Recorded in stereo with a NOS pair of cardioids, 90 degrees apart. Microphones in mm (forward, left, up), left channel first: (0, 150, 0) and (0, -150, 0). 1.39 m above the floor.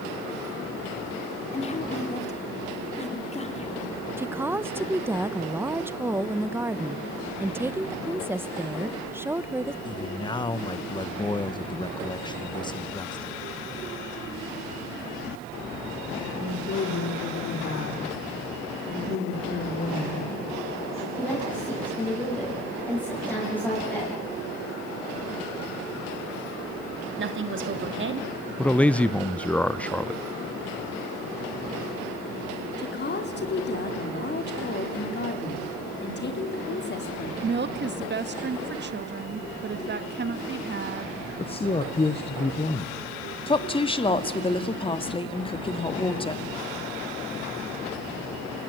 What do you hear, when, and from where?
1.5 s a woman speaking: 20° left, 4 m
4.2 s a woman speaking: 10° right, 0.9 m
9.8 s a man speaking: 15° left, 1.3 m
16.4 s a woman speaking: 45° left, 5.5 m
21.2 s a woman speaking: 5° left, 9 m
27.2 s a woman speaking: 40° right, 3 m
28.6 s a man speaking: 5° left, 0.8 m
32.8 s a woman speaking: 35° left, 4.5 m
37.4 s a woman speaking: 35° right, 2 m
41.4 s a man speaking: 20° left, 1.3 m
43.5 s a woman speaking: 15° left, 2.5 m